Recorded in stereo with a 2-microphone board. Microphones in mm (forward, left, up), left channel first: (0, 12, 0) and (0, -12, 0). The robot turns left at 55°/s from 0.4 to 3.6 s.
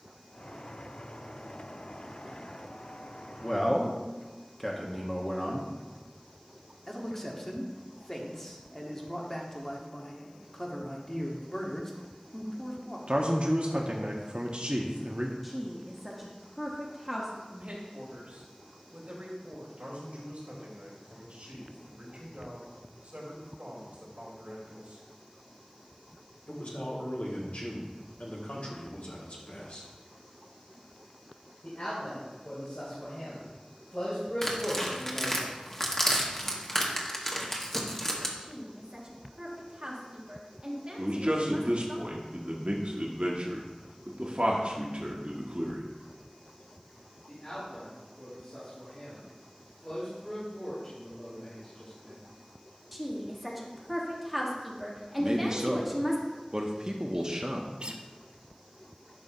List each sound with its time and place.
3.4 s a man speaking: 15° left (ahead or behind), 0.9 m
6.9 s a man speaking: 20° left (ahead or behind), 1.3 m
13.1 s a man speaking: 45° right (ahead or behind), 0.8 m
15.4 s a woman speaking: centre (ahead or behind), 0.9 m
17.5 s a woman speaking: 60° right (ahead or behind), 2.5 m
19.8 s a man speaking: 65° right (ahead or behind), 3 m
26.5 s a man speaking: 65° left (ahead or behind), 1.9 m
31.6 s a man speaking: 65° left (ahead or behind), 2.5 m
34.4 s tearing paper: 20° left (ahead or behind), 1.1 m
38.4 s a woman speaking: 35° right (ahead or behind), 1.3 m
41.0 s a man speaking: 55° right (ahead or behind), 0.9 m
47.3 s a man speaking: 40° left (ahead or behind), 3.5 m
52.9 s a woman speaking: centre (ahead or behind), 1.3 m
55.2 s a man speaking: 30° right (ahead or behind), 0.7 m
57.8 s a guitar: 50° right (ahead or behind), 0.7 m